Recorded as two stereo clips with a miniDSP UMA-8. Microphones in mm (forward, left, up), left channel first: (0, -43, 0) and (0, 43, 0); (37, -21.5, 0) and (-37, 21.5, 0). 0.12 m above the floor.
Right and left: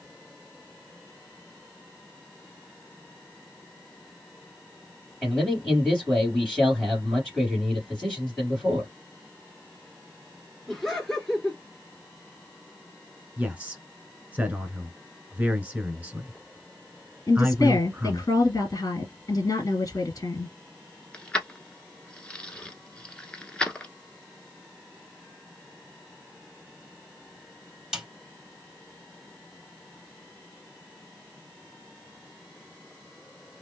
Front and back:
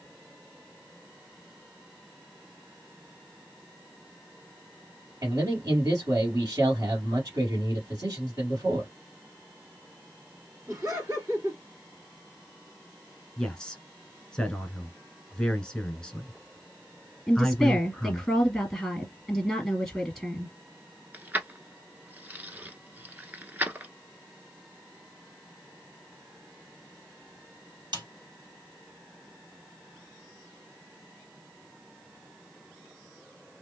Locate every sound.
5.2 s a man speaking: straight behind, 2.5 m
10.7 s laughter: straight behind, 1.9 m
13.4 s a man speaking: 40° left, 1.2 m
17.3 s a woman speaking: 115° right, 1.8 m
21.1 s keys jangling: 160° right, 0.9 m
27.9 s a snare drum: 170° left, 2.5 m